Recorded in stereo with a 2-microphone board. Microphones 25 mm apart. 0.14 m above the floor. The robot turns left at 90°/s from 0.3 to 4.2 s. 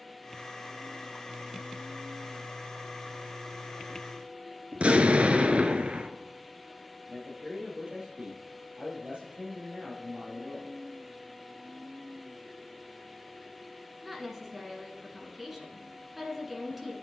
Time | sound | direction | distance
4.7 | an explosion | 60° right (ahead or behind) | 0.6 m
7.1 | a man speaking | 50° right (ahead or behind) | 3.5 m
14.0 | a woman speaking | 5° right (ahead or behind) | 1.7 m